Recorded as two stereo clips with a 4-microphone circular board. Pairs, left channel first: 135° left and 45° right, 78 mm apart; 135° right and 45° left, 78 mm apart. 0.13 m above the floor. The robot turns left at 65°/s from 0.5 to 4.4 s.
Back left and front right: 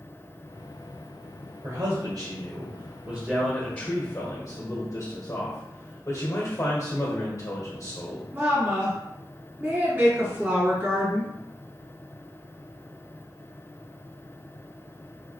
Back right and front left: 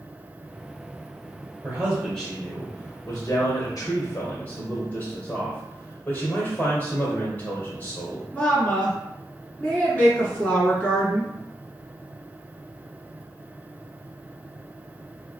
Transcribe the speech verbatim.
Her husband, she knew, was down at a tree felling some little distance off, but she might find some other intelligent soul. Mama, may I make a flower garden?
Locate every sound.
1.6 s a man speaking: 15° right, 1.7 m; by 8.2 s 165° left, 1.7 m
8.3 s a woman speaking: 75° right, 1.8 m